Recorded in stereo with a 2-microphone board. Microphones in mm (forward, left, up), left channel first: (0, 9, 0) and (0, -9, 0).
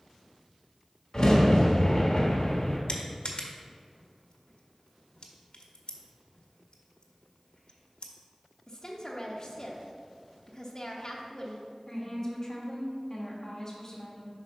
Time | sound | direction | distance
1.1 | a crack | 40° left (ahead or behind) | 1.4 m
2.9 | crushing | 70° left (ahead or behind) | 1.0 m
8.7 | a woman speaking | 40° left (ahead or behind) | 0.8 m
11.9 | a woman speaking | 30° left (ahead or behind) | 1.5 m